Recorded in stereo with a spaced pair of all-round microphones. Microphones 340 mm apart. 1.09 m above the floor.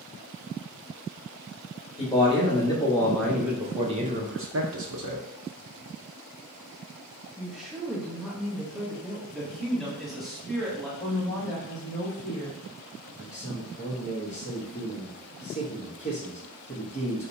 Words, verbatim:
Die Bolien and the nipple wall line even before the interim prospectus was out. You surely do not mean the third hill. The kingdom is a spirit left on the one that has no fear. Like some ordinary silly feeling, sacred kisses, pretty deeds.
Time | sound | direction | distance
2.0 | a man speaking | 20° left (ahead or behind) | 1.5 m
7.4 | a woman speaking | centre (ahead or behind) | 1.4 m
9.3 | a man speaking | centre (ahead or behind) | 1.6 m
11.0 | a woman speaking | 25° left (ahead or behind) | 1.1 m
13.2 | a man speaking | 20° left (ahead or behind) | 1.0 m